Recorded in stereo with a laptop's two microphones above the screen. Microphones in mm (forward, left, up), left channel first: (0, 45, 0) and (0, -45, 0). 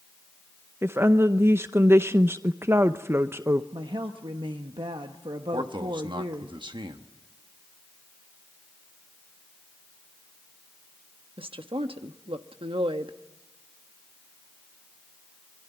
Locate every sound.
0.8 s a woman speaking: 25° right (ahead or behind), 0.8 m
3.7 s a woman speaking: 65° right (ahead or behind), 1.0 m
5.5 s a man speaking: 60° right (ahead or behind), 1.3 m
11.4 s a woman speaking: 80° right, 1.2 m